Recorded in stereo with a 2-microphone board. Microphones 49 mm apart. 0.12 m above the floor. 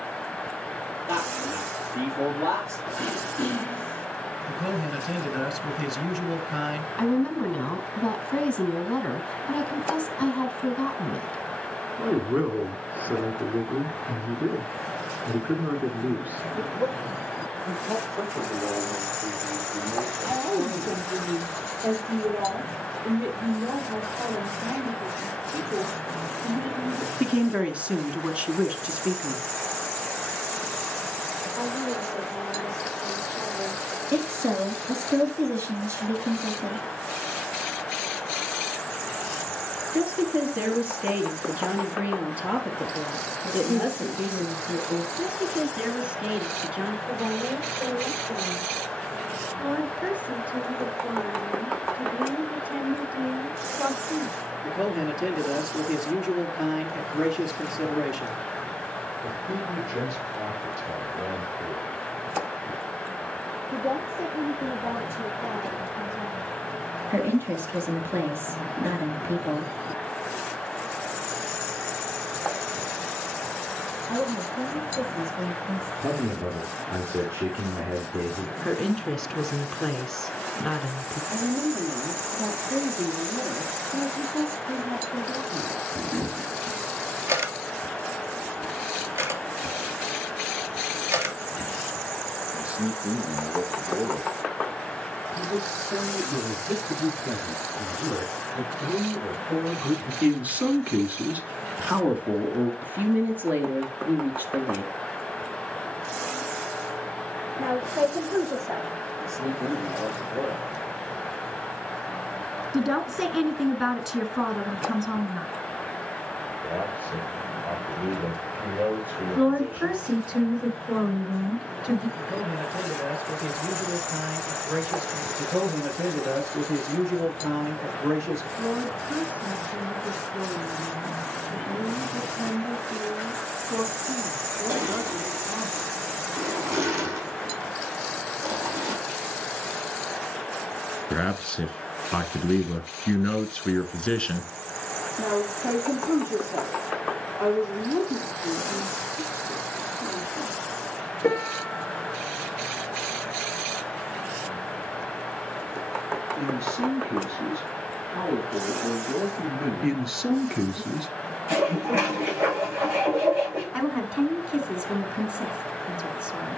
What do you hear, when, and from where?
1.1 s a man speaking: 70° right (ahead or behind), 5 m
3.0 s throat clearing: 25° left (ahead or behind), 2.5 m
4.5 s a man speaking: 10° right (ahead or behind), 1.3 m
7.0 s a woman speaking: 20° left (ahead or behind), 1.5 m
12.0 s a man speaking: 35° right (ahead or behind), 1.6 m
16.6 s a man speaking: 65° right (ahead or behind), 4.5 m
18.1 s a man speaking: 65° right (ahead or behind), 7 m
20.2 s a woman speaking: 60° right (ahead or behind), 3 m
27.2 s a woman speaking: 25° right (ahead or behind), 1.1 m
31.5 s a woman speaking: 60° right (ahead or behind), 4 m
34.1 s a woman speaking: 60° right (ahead or behind), 2.5 m
39.9 s a woman speaking: 30° right (ahead or behind), 2.5 m
43.4 s a woman speaking: 40° right (ahead or behind), 6.5 m
45.2 s a woman speaking: 25° right (ahead or behind), 1.2 m
47.1 s a woman speaking: 50° right (ahead or behind), 3.5 m
49.6 s a woman speaking: 30° right (ahead or behind), 1.3 m
54.6 s a man speaking: 10° right (ahead or behind), 2.5 m
59.2 s a man speaking: 50° right (ahead or behind), 5 m
63.7 s a woman speaking: 55° right (ahead or behind), 4.5 m
67.1 s a woman speaking: 50° right (ahead or behind), 2.5 m
74.1 s a woman speaking: 70° right (ahead or behind), 4 m
76.0 s a man speaking: 55° right (ahead or behind), 2.5 m
78.6 s a woman speaking: 10° left (ahead or behind), 1.1 m
81.3 s a woman speaking: 60° right (ahead or behind), 2 m
86.0 s a camera shutter: 60° right (ahead or behind), 1.7 m
92.5 s a man speaking: 30° right (ahead or behind), 4.5 m
95.3 s a man speaking: 55° right (ahead or behind), 6 m
100.2 s a man speaking: 30° right (ahead or behind), 1.5 m
102.8 s a woman speaking: 40° right (ahead or behind), 1.7 m
107.6 s a woman speaking: 60° right (ahead or behind), 7 m
109.2 s a man speaking: 65° right (ahead or behind), 6.5 m
112.7 s a woman speaking: 10° right (ahead or behind), 1.5 m
116.6 s a man speaking: 35° right (ahead or behind), 7 m
119.3 s a woman speaking: 20° right (ahead or behind), 1.7 m
122.2 s a man speaking: 30° right (ahead or behind), 1.9 m
125.4 s a man speaking: 60° right (ahead or behind), 7 m
128.6 s a woman speaking: 30° right (ahead or behind), 1.3 m
134.7 s crushing: 60° right (ahead or behind), 5.5 m
141.1 s a man speaking: 15° left (ahead or behind), 1.2 m
145.2 s a woman speaking: 55° right (ahead or behind), 4.5 m
151.2 s a piano: 40° left (ahead or behind), 1.7 m
156.4 s a man speaking: 65° right (ahead or behind), 4.5 m
159.8 s a man speaking: 10° right (ahead or behind), 2 m
161.5 s dishes clattering: 55° right (ahead or behind), 6.5 m
163.7 s a woman speaking: 20° right (ahead or behind), 1.7 m